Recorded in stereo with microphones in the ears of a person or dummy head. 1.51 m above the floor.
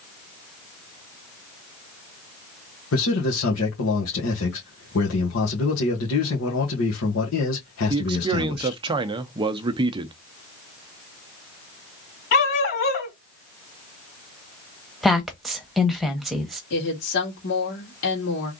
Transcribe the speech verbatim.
Pursuit of this subject belongs to ethics, where the impossibility of deducing what ought to be from what is has to be established. The experience of China was repeated. Facts and fancies. It had sunk more and more.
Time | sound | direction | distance
2.9 | a man speaking | 85° left | 1.6 m
7.9 | a man speaking | 20° right (ahead or behind) | 0.6 m
12.3 | a dog barking | 55° left (ahead or behind) | 3 m
15.0 | a woman speaking | 5° left (ahead or behind) | 1.0 m
16.7 | a woman speaking | 70° left (ahead or behind) | 2.5 m